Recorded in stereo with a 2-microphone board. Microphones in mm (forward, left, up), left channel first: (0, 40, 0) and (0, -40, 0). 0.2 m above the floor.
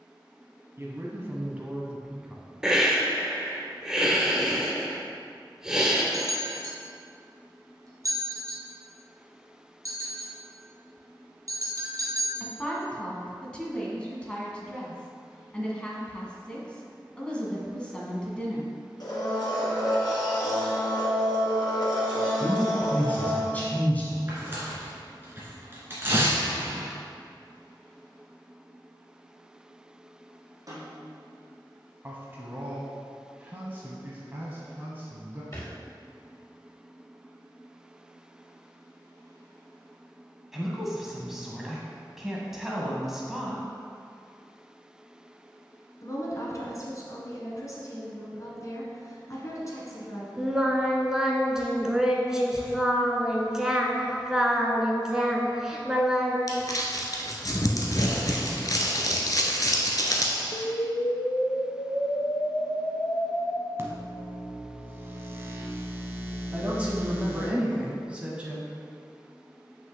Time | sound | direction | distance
0.8 | a man speaking | 35° right (ahead or behind) | 1.2 m
2.6 | a hiss | 5° right (ahead or behind) | 1.5 m
6.1 | a bell | 45° right (ahead or behind) | 1.4 m
12.4 | a woman speaking | 15° left (ahead or behind) | 1.6 m
19.0 | a blender | 55° left (ahead or behind) | 2.5 m
22.4 | a man speaking | 20° left (ahead or behind) | 1.8 m
24.3 | tearing paper | 30° right (ahead or behind) | 2.5 m
30.7 | a snare drum | 45° right (ahead or behind) | 2.5 m
32.0 | a man speaking | 25° right (ahead or behind) | 1.0 m
35.5 | a thud | 45° left (ahead or behind) | 2.5 m
40.5 | a woman speaking | 5° right (ahead or behind) | 1.3 m
46.0 | a woman speaking | 40° left (ahead or behind) | 1.5 m
50.4 | singing | 10° right (ahead or behind) | 0.9 m
56.5 | crumpling | 50° left (ahead or behind) | 1.0 m
60.5 | an explosion | 60° left (ahead or behind) | 1.0 m
63.8 | a microwave | 30° right (ahead or behind) | 1.0 m
66.5 | a woman speaking | 15° right (ahead or behind) | 1.0 m